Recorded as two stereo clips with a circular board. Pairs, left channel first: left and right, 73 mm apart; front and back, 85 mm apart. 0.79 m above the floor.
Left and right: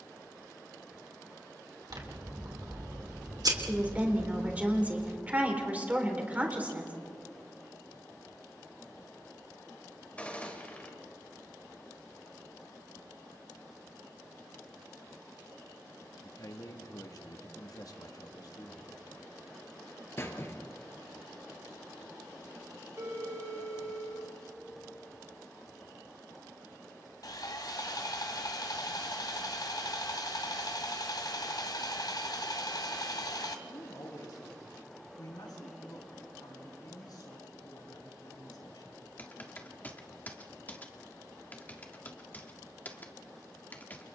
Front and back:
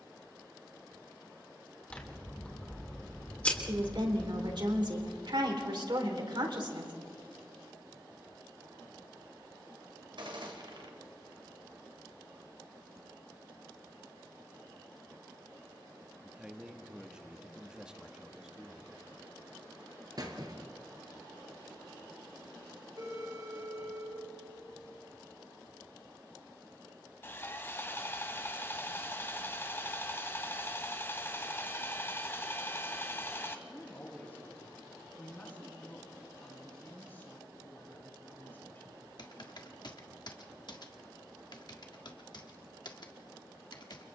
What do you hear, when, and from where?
1.9 s scissors: 75° right, 3 m
3.7 s a woman speaking: 160° right, 3 m
10.2 s a gunshot: 160° left, 2.5 m
16.2 s a man speaking: 100° left, 1.3 m
20.2 s a squeak: 140° left, 2 m
23.0 s a phone ringing: 140° right, 6.5 m
27.2 s sawing: 60° left, 1.5 m
33.7 s a woman speaking: 70° left, 8 m
39.2 s typing on a keyboard: 25° left, 1.6 m